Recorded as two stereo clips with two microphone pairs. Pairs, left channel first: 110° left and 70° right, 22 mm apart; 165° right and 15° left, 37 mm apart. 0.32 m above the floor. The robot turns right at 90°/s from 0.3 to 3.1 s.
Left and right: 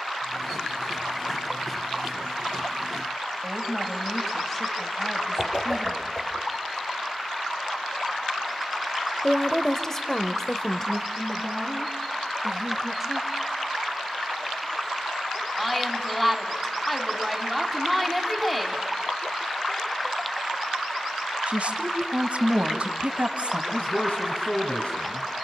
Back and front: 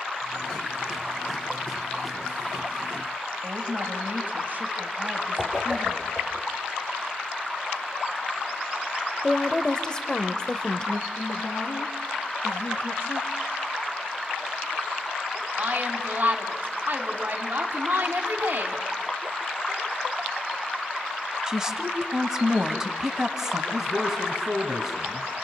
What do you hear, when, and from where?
3.4 s a woman speaking: 40° left, 2 m
5.4 s a whoosh: 130° left, 5 m
9.2 s a woman speaking: 160° left, 1.0 m
11.2 s a woman speaking: 145° right, 4.5 m
15.6 s a woman speaking: 40° left, 2.5 m
21.5 s a woman speaking: 60° right, 1.9 m
23.7 s a man speaking: 90° left, 3 m